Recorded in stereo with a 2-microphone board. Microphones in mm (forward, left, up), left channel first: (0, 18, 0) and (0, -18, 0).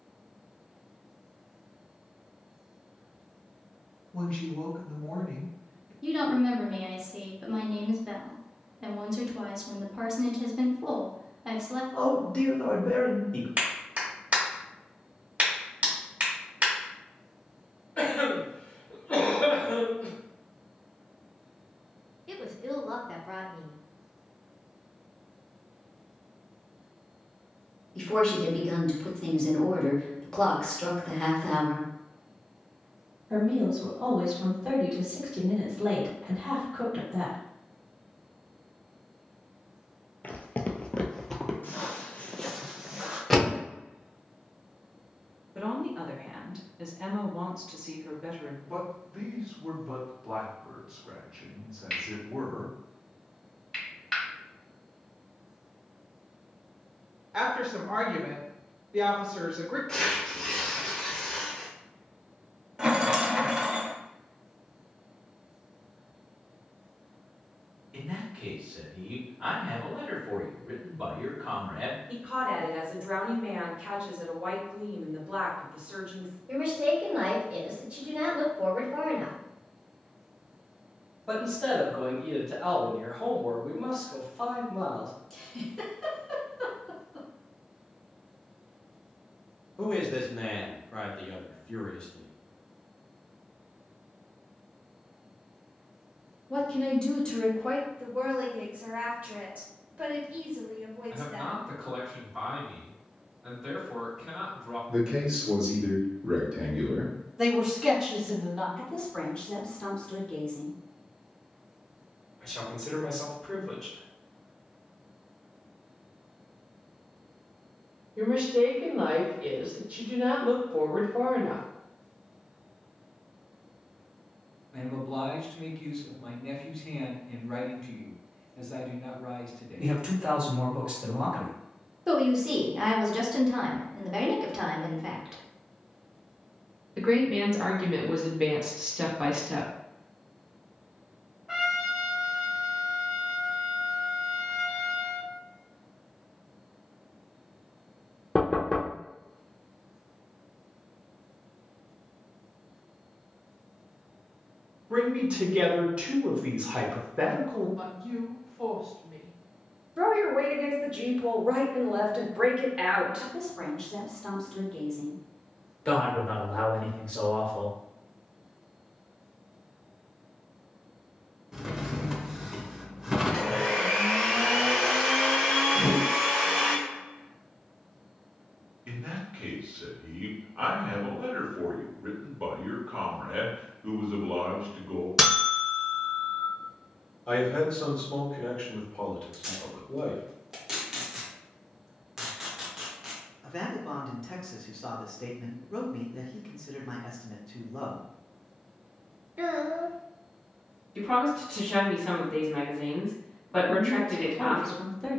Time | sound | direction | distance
4.1 | a woman speaking | 35° left (ahead or behind) | 1.8 m
6.0 | a woman speaking | 10° right (ahead or behind) | 0.8 m
11.9 | a man speaking | 35° left (ahead or behind) | 1.1 m
13.6 | a clap | 45° right (ahead or behind) | 1.2 m
18.0 | a cough | 45° left (ahead or behind) | 1.0 m
22.3 | a woman speaking | centre (ahead or behind) | 0.7 m
27.9 | a woman speaking | 25° left (ahead or behind) | 1.1 m
33.3 | a woman speaking | 15° right (ahead or behind) | 1.3 m
40.2 | footsteps | 55° left (ahead or behind) | 0.6 m
41.6 | footsteps | 60° left (ahead or behind) | 1.0 m
43.3 | a door slam | 5° left (ahead or behind) | 0.8 m
45.5 | a woman speaking | 15° right (ahead or behind) | 1.1 m
48.7 | a man speaking | 15° right (ahead or behind) | 1.1 m
51.9 | cutlery clinking | 10° left (ahead or behind) | 1.6 m
57.3 | a woman speaking | 20° right (ahead or behind) | 1.0 m
59.9 | tearing paper | 20° left (ahead or behind) | 1.5 m
62.8 | a rattle | 25° right (ahead or behind) | 0.5 m
67.9 | a man speaking | 25° right (ahead or behind) | 1.8 m
72.1 | a woman speaking | 35° right (ahead or behind) | 1.9 m
76.5 | a woman speaking | 40° right (ahead or behind) | 1.7 m
81.3 | a man speaking | 5° left (ahead or behind) | 1.3 m
85.3 | a giggle | 10° left (ahead or behind) | 1.3 m
89.8 | a man speaking | 25° left (ahead or behind) | 0.8 m
96.5 | a woman speaking | 25° left (ahead or behind) | 0.9 m
98.0 | a woman speaking | 50° right (ahead or behind) | 1.6 m
101.1 | a man speaking | 5° left (ahead or behind) | 1.7 m
104.9 | a man speaking | 20° right (ahead or behind) | 1.2 m
107.4 | a man speaking | 15° right (ahead or behind) | 1.0 m
108.8 | a woman speaking | 30° left (ahead or behind) | 1.2 m
112.4 | a man speaking | 10° left (ahead or behind) | 1.7 m
118.2 | a woman speaking | 35° right (ahead or behind) | 1.7 m
124.7 | a man speaking | 15° left (ahead or behind) | 0.8 m
129.8 | a man speaking | 30° right (ahead or behind) | 1.4 m
132.1 | a woman speaking | 10° right (ahead or behind) | 0.8 m
137.0 | a woman speaking | 20° right (ahead or behind) | 0.8 m
141.5 | a trumpet | 15° right (ahead or behind) | 1.2 m
148.3 | knocking | 20° left (ahead or behind) | 0.6 m
154.9 | a man speaking | 35° right (ahead or behind) | 0.8 m
157.8 | a woman speaking | centre (ahead or behind) | 1.3 m
160.0 | a woman speaking | 25° right (ahead or behind) | 0.8 m
163.2 | a woman speaking | 10° left (ahead or behind) | 1.0 m
165.8 | a man speaking | 30° left (ahead or behind) | 1.2 m
171.5 | a drawer | 10° right (ahead or behind) | 0.6 m
173.2 | a blender | 10° left (ahead or behind) | 1.2 m
175.8 | a whoosh | 45° right (ahead or behind) | 1.9 m
178.9 | a man speaking | 45° right (ahead or behind) | 1.0 m
185.2 | a buzzer | 10° right (ahead or behind) | 1.3 m
187.3 | a man speaking | 30° left (ahead or behind) | 1.4 m
189.3 | tape being pulled | 10° right (ahead or behind) | 0.9 m
193.4 | a man speaking | 20° left (ahead or behind) | 0.8 m
199.4 | a child speaking | 50° right (ahead or behind) | 0.6 m
200.9 | a woman speaking | 15° left (ahead or behind) | 1.9 m
203.7 | a woman speaking | 15° left (ahead or behind) | 0.7 m